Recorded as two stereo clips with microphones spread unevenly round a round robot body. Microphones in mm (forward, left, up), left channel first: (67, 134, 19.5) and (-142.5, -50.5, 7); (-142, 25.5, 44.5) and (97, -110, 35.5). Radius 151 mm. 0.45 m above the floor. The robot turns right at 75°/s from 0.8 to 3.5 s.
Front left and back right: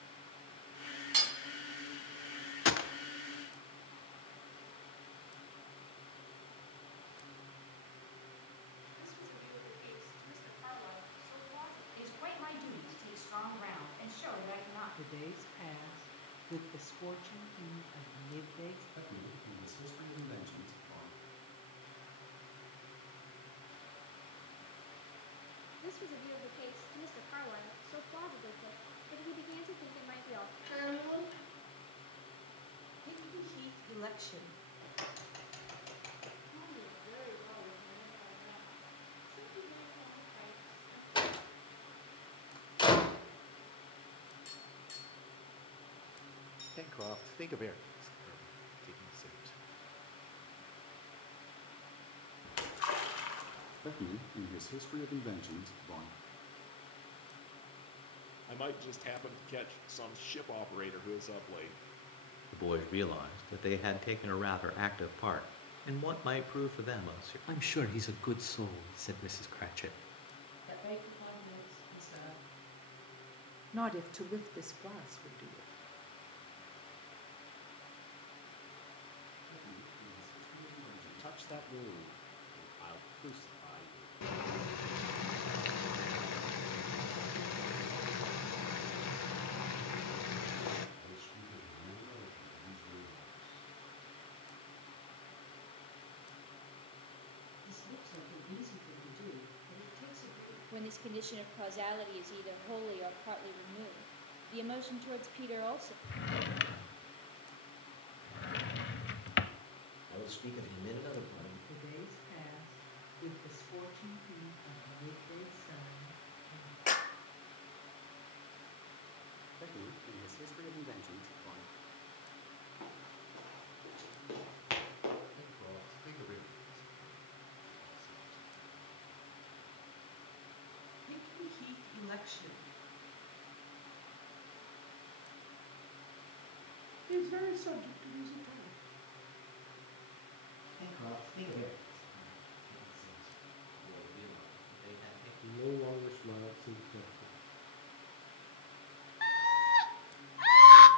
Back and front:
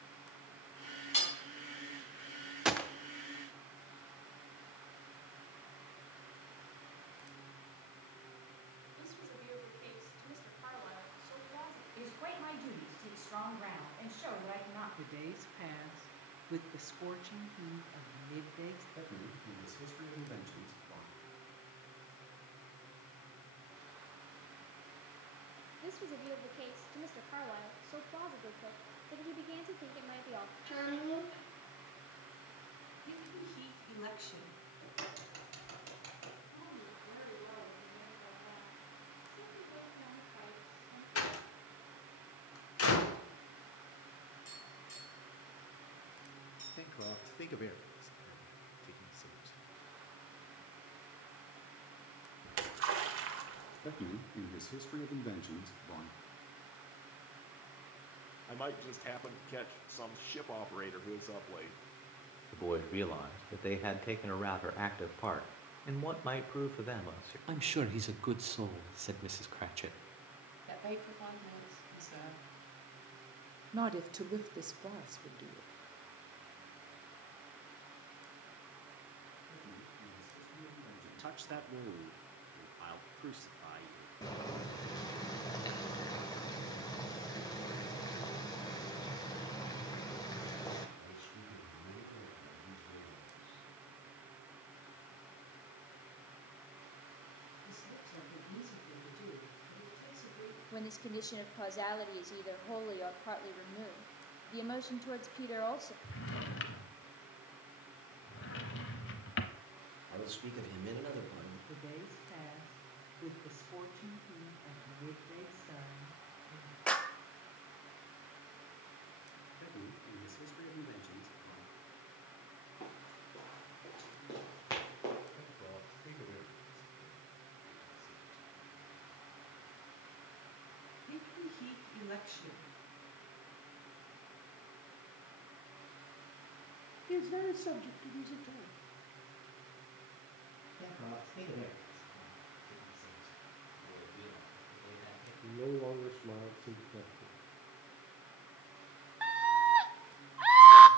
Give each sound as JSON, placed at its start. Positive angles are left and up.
{"t": 1.1, "sound": "hammering", "azimuth_deg": -145, "distance_m": 3.5}
{"t": 2.6, "sound": "a gunshot", "azimuth_deg": 55, "distance_m": 0.8}
{"t": 9.0, "sound": "a woman speaking", "azimuth_deg": 10, "distance_m": 3.0}
{"t": 11.9, "sound": "a woman speaking", "azimuth_deg": 50, "distance_m": 3.0}
{"t": 15.0, "sound": "a woman speaking", "azimuth_deg": -20, "distance_m": 1.1}
{"t": 18.9, "sound": "a man speaking", "azimuth_deg": 50, "distance_m": 3.5}
{"t": 25.8, "sound": "a woman speaking", "azimuth_deg": 15, "distance_m": 1.0}
{"t": 30.6, "sound": "a child speaking", "azimuth_deg": 45, "distance_m": 5.0}
{"t": 33.0, "sound": "a woman speaking", "azimuth_deg": 120, "distance_m": 2.5}
{"t": 34.8, "sound": "a crack", "azimuth_deg": 20, "distance_m": 4.5}
{"t": 36.5, "sound": "a woman speaking", "azimuth_deg": 85, "distance_m": 7.5}
{"t": 41.1, "sound": "a door slam", "azimuth_deg": 115, "distance_m": 1.2}
{"t": 44.5, "sound": "tapping", "azimuth_deg": 85, "distance_m": 7.0}
{"t": 46.8, "sound": "a man speaking", "azimuth_deg": 130, "distance_m": 0.8}
{"t": 52.5, "sound": "a splash", "azimuth_deg": 5, "distance_m": 1.7}
{"t": 53.8, "sound": "a man speaking", "azimuth_deg": 95, "distance_m": 1.1}
{"t": 58.5, "sound": "a man speaking", "azimuth_deg": 70, "distance_m": 0.9}
{"t": 62.5, "sound": "a man speaking", "azimuth_deg": 65, "distance_m": 1.0}
{"t": 67.5, "sound": "a man speaking", "azimuth_deg": 15, "distance_m": 0.8}
{"t": 70.7, "sound": "a woman speaking", "azimuth_deg": -15, "distance_m": 2.5}
{"t": 73.7, "sound": "a woman speaking", "azimuth_deg": -65, "distance_m": 0.8}
{"t": 79.5, "sound": "a man speaking", "azimuth_deg": 50, "distance_m": 6.0}
{"t": 81.0, "sound": "a man speaking", "azimuth_deg": -25, "distance_m": 0.9}
{"t": 84.2, "sound": "boiling", "azimuth_deg": 70, "distance_m": 1.1}
{"t": 91.0, "sound": "a man speaking", "azimuth_deg": 130, "distance_m": 6.0}
{"t": 97.7, "sound": "a woman speaking", "azimuth_deg": 100, "distance_m": 5.0}
{"t": 100.7, "sound": "a woman speaking", "azimuth_deg": -145, "distance_m": 0.9}
{"t": 106.0, "sound": "a drawer", "azimuth_deg": 95, "distance_m": 0.6}
{"t": 110.1, "sound": "a man speaking", "azimuth_deg": -5, "distance_m": 1.9}
{"t": 111.7, "sound": "a woman speaking", "azimuth_deg": 40, "distance_m": 1.5}
{"t": 116.9, "sound": "a clap", "azimuth_deg": 65, "distance_m": 0.8}
{"t": 119.6, "sound": "a man speaking", "azimuth_deg": 125, "distance_m": 1.6}
{"t": 122.8, "sound": "running footsteps", "azimuth_deg": 80, "distance_m": 6.5}
{"t": 125.4, "sound": "a man speaking", "azimuth_deg": 70, "distance_m": 2.0}
{"t": 131.1, "sound": "a woman speaking", "azimuth_deg": 85, "distance_m": 3.0}
{"t": 137.1, "sound": "a man speaking", "azimuth_deg": -150, "distance_m": 1.7}
{"t": 140.8, "sound": "a man speaking", "azimuth_deg": 65, "distance_m": 4.0}
{"t": 143.8, "sound": "a man speaking", "azimuth_deg": 95, "distance_m": 4.5}
{"t": 145.4, "sound": "a man speaking", "azimuth_deg": 55, "distance_m": 1.2}
{"t": 149.2, "sound": "a scream", "azimuth_deg": 45, "distance_m": 0.7}